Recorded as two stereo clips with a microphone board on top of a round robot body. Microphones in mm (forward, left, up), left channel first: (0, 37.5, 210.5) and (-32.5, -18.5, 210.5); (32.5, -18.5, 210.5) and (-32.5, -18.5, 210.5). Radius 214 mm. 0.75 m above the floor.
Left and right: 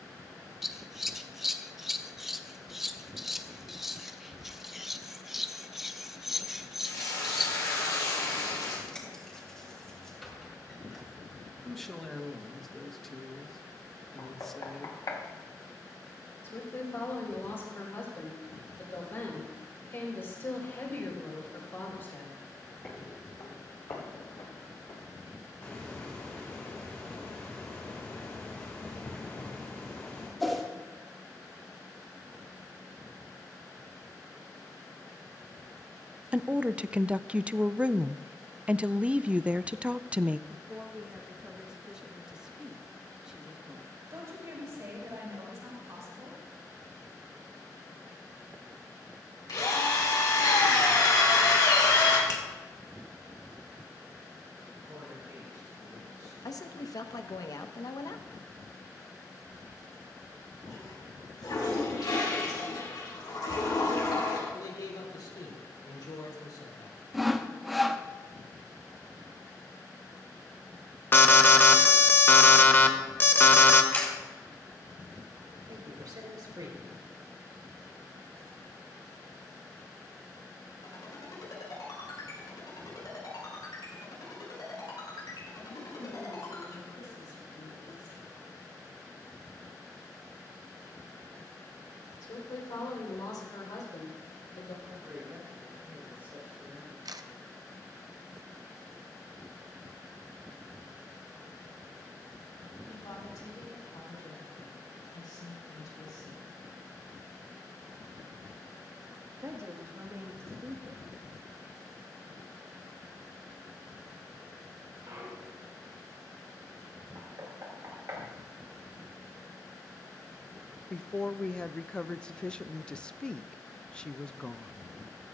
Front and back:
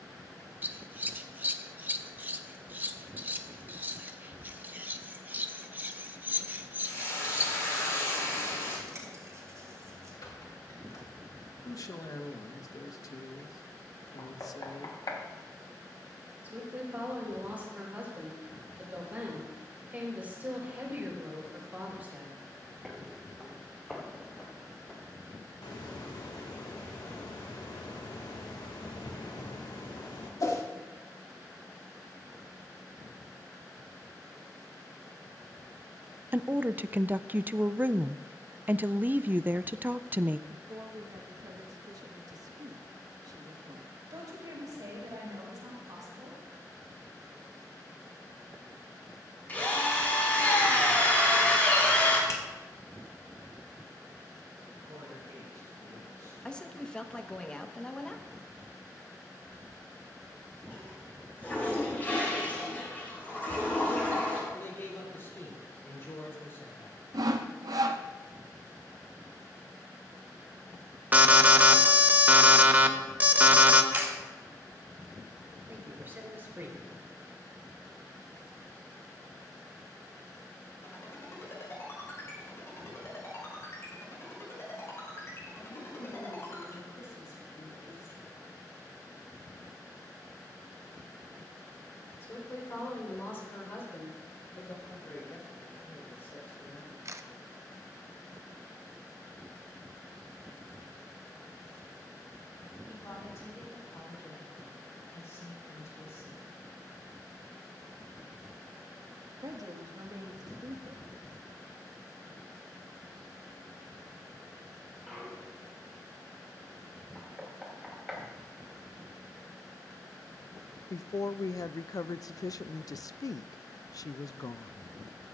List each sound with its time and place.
0.6 s scissors: 160° left, 1.1 m
6.8 s frying: 45° left, 5.5 m
8.9 s a bird: 140° left, 4 m
10.2 s a squeak: 30° right, 3 m
11.7 s a woman speaking: 25° right, 1.3 m
14.2 s knocking: 25° left, 1.5 m
16.4 s a woman speaking: 115° left, 4.5 m
22.8 s footsteps: 95° left, 0.7 m; by 25.0 s 70° left, 2.5 m
25.6 s a hiss: straight ahead, 2 m
30.4 s a whoosh: 30° right, 2.5 m
36.3 s a woman speaking: 170° right, 0.6 m
40.5 s a woman speaking: 160° left, 1.5 m
44.1 s a woman speaking: 160° right, 5 m
49.5 s a drill: 60° left, 4 m
52.3 s a finger snap: 35° left, 2 m
54.7 s a man speaking: 165° right, 4.5 m
56.4 s a woman speaking: 75° left, 1.2 m
59.5 s a toilet flushing: 60° left, 6 m
64.5 s a man speaking: 50° left, 3 m
67.1 s sawing: 150° left, 0.6 m
71.1 s an alarm: 115° left, 1.1 m
73.9 s a camera shutter: 115° left, 2.5 m
75.7 s a man speaking: 125° right, 3.5 m
80.8 s a ringtone: 45° left, 6 m
85.7 s a woman speaking: 35° left, 6 m
92.2 s a woman speaking: 55° left, 4 m
94.8 s a man speaking: 60° right, 3.5 m
97.0 s a camera shutter: 135° right, 0.8 m
102.9 s a woman speaking: 45° left, 4.5 m
109.4 s a woman speaking: 165° right, 1.7 m
115.1 s a clunk: 90° right, 3.5 m
117.2 s knocking: 95° right, 2.5 m
120.9 s a woman speaking: 15° right, 0.5 m